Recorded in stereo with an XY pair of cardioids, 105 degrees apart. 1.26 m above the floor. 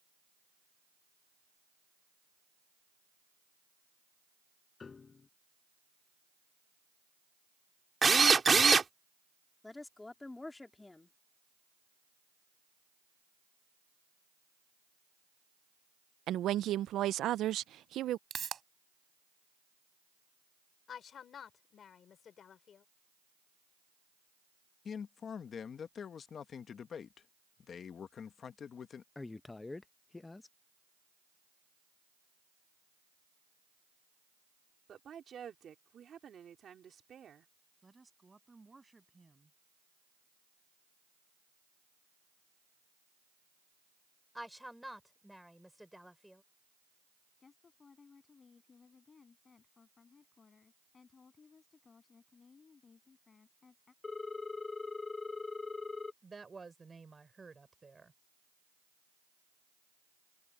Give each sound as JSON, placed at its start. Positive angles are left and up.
{"t": 4.8, "sound": "a piano", "azimuth_deg": 35}
{"t": 8.0, "sound": "a drill", "azimuth_deg": -25}
{"t": 9.6, "sound": "a woman speaking", "azimuth_deg": 20}
{"t": 16.3, "sound": "a woman speaking", "azimuth_deg": -70}
{"t": 18.3, "sound": "a pop", "azimuth_deg": -45}
{"t": 20.9, "sound": "a woman speaking", "azimuth_deg": 55}
{"t": 24.9, "sound": "a man speaking", "azimuth_deg": 50}
{"t": 29.1, "sound": "a man speaking", "azimuth_deg": 20}
{"t": 34.9, "sound": "a woman speaking", "azimuth_deg": -45}
{"t": 37.8, "sound": "a woman speaking", "azimuth_deg": -15}
{"t": 44.4, "sound": "a woman speaking", "azimuth_deg": 0}
{"t": 47.4, "sound": "a woman speaking", "azimuth_deg": 40}
{"t": 54.0, "sound": "a ringtone", "azimuth_deg": 25}
{"t": 56.2, "sound": "a woman speaking", "azimuth_deg": -20}